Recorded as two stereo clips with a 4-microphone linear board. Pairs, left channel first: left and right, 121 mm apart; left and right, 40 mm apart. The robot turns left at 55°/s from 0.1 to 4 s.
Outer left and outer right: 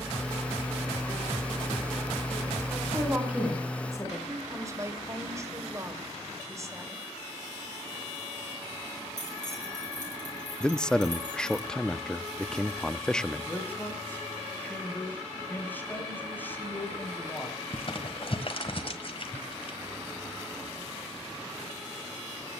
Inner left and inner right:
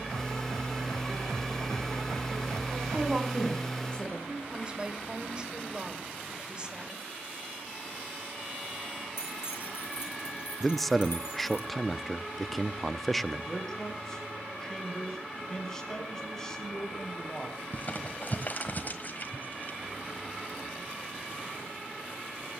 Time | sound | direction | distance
2.9 | a woman speaking | 150° right | 5 m
4.3 | a woman speaking | 25° right (ahead or behind) | 2.5 m
9.2 | keys jangling | 85° left | 7 m
10.6 | a man speaking | 5° left (ahead or behind) | 0.6 m
13.4 | a man speaking | 15° left (ahead or behind) | 5.5 m
17.7 | crumpling | 50° left (ahead or behind) | 1.6 m